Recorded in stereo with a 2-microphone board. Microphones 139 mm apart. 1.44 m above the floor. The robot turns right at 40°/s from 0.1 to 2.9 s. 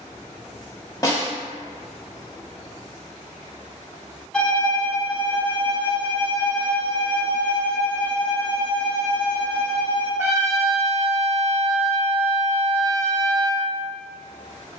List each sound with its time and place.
1.0 s a snare drum: 25° left (ahead or behind), 1.0 m; by 1.3 s 15° left (ahead or behind), 1.0 m
4.3 s a violin: 5° left (ahead or behind), 1.2 m
10.2 s a trumpet: 15° right (ahead or behind), 0.8 m